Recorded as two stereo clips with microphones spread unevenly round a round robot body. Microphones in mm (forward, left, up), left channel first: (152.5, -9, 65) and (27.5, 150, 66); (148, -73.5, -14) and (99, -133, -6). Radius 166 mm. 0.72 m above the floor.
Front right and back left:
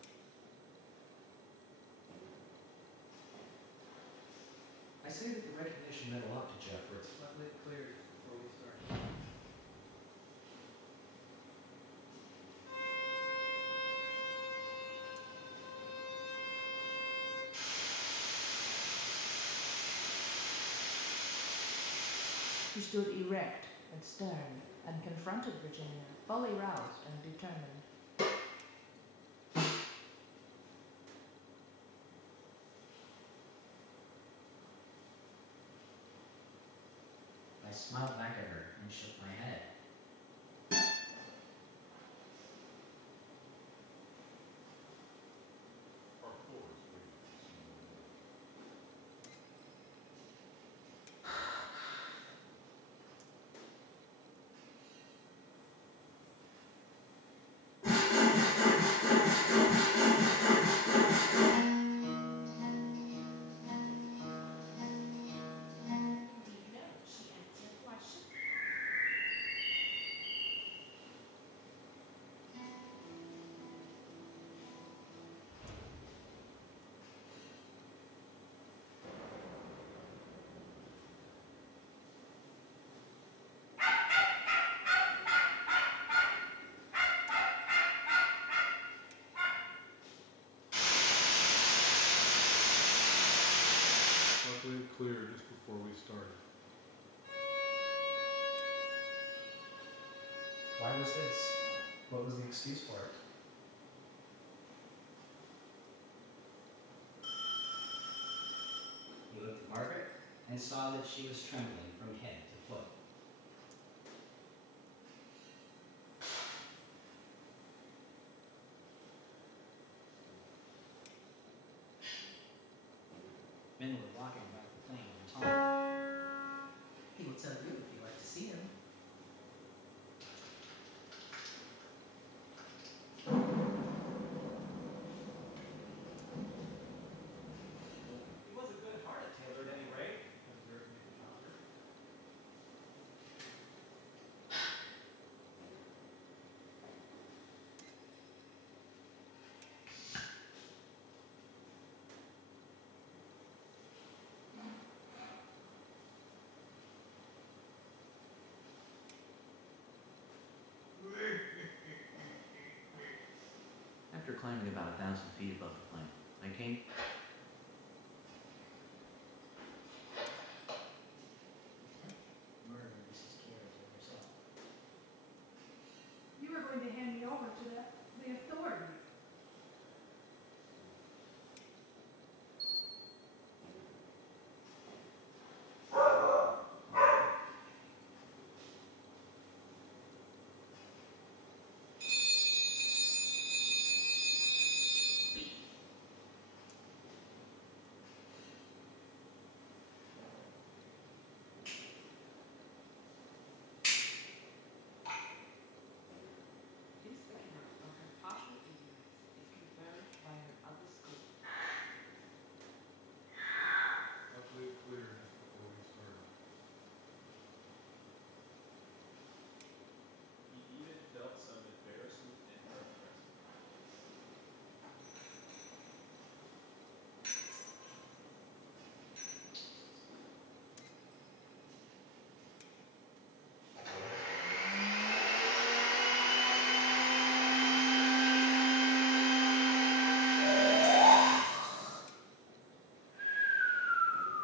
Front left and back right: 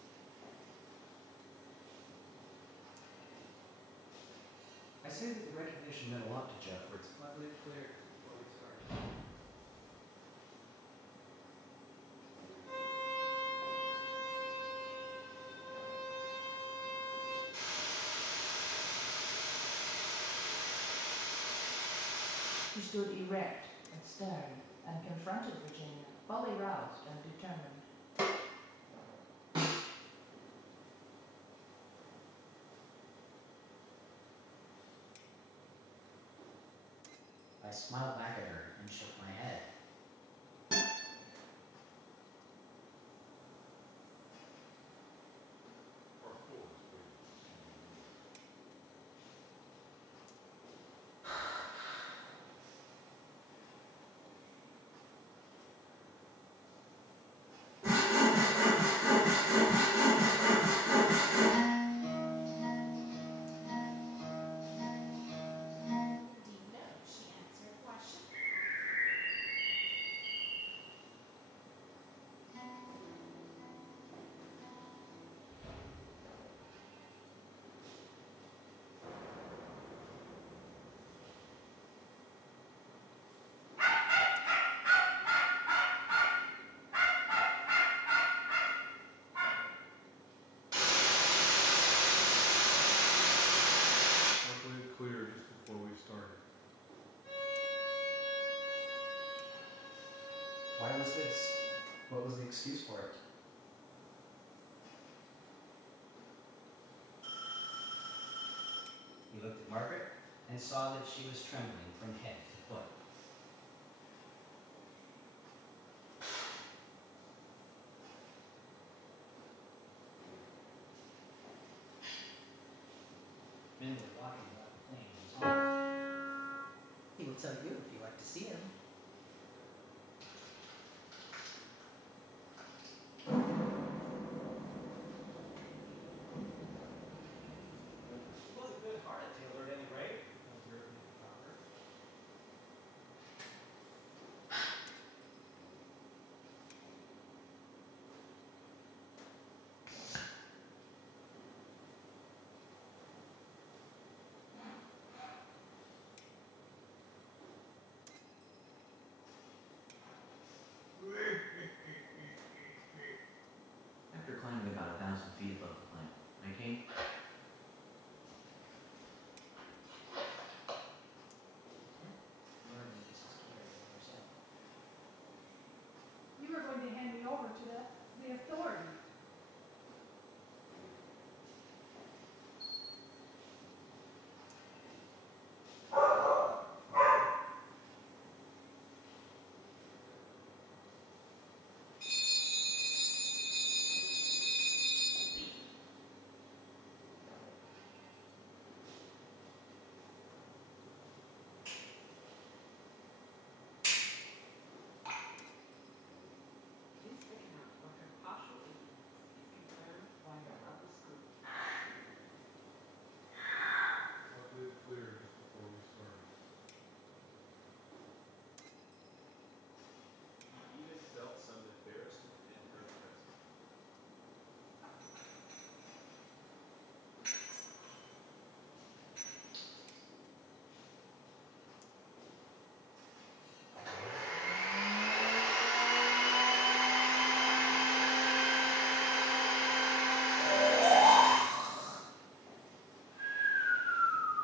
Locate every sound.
5.0 s a man speaking: 5° right, 1.8 m
7.2 s a man speaking: 140° right, 1.0 m
8.8 s a whoosh: 50° left, 0.5 m
12.7 s a violin: 30° right, 1.2 m
17.5 s a hiss: 150° right, 1.3 m
22.8 s a woman speaking: 20° left, 0.6 m
28.2 s a snare drum: 70° right, 1.1 m
29.6 s a snare drum: 110° right, 0.8 m
37.6 s a man speaking: 80° right, 0.8 m
40.7 s a guitar: 165° right, 0.5 m
46.2 s a man speaking: 15° left, 1.0 m
51.2 s breathing: 15° left, 1.3 m
57.8 s sawing: 110° right, 0.7 m
61.4 s a guitar: 155° right, 1.0 m
66.3 s a woman speaking: 95° right, 0.7 m
68.3 s a bird: 150° right, 1.4 m
72.5 s a guitar: 165° right, 0.6 m
75.5 s a whoosh: 85° left, 0.6 m
79.0 s an explosion: 150° right, 0.5 m
83.8 s a dog barking: 145° right, 0.9 m
90.7 s a hiss: 100° right, 0.9 m
94.4 s a man speaking: 10° left, 0.6 m
97.2 s a violin: 75° left, 1.0 m
100.8 s a man speaking: 100° right, 1.5 m
107.2 s a phone ringing: 10° right, 1.0 m
109.3 s a man speaking: 75° left, 1.5 m
116.2 s a gunshot: 170° right, 1.0 m
122.0 s a cough: 175° right, 0.6 m
123.8 s a man speaking: 45° left, 0.7 m
125.4 s a piano: 165° right, 1.2 m
127.2 s a man speaking: 55° right, 0.7 m
130.2 s crumpling: 135° right, 1.0 m
133.3 s a door slam: 15° left, 0.7 m
138.5 s a man speaking: 5° left, 1.5 m
143.2 s keys jangling: 145° right, 0.8 m
144.5 s a gasp: 5° left, 1.3 m
149.9 s a whoosh: 5° right, 0.5 m
154.5 s sawing: 75° left, 1.3 m
161.0 s laughter: 115° right, 1.3 m
164.1 s a man speaking: 30° left, 0.6 m
166.9 s tearing paper: 100° right, 1.6 m
171.8 s a man speaking: 105° right, 1.3 m
176.4 s a woman speaking: 130° right, 0.6 m
182.6 s a camera shutter: 125° left, 0.7 m
185.9 s a shout: 170° right, 1.7 m
192.0 s a bell: 150° left, 0.5 m
195.3 s whispering: 80° left, 1.2 m
201.7 s a clap: 135° right, 1.3 m
205.1 s dripping: 70° right, 1.1 m
207.0 s a woman speaking: 35° left, 0.7 m
211.4 s breathing: 15° left, 1.3 m
214.3 s a man speaking: 150° right, 0.8 m
220.5 s a man speaking: 50° left, 0.9 m
224.8 s a doorbell: 155° left, 0.9 m
229.5 s a clink: 120° right, 1.2 m
233.8 s a blender: straight behind, 1.1 m
240.4 s snoring: 105° right, 1.2 m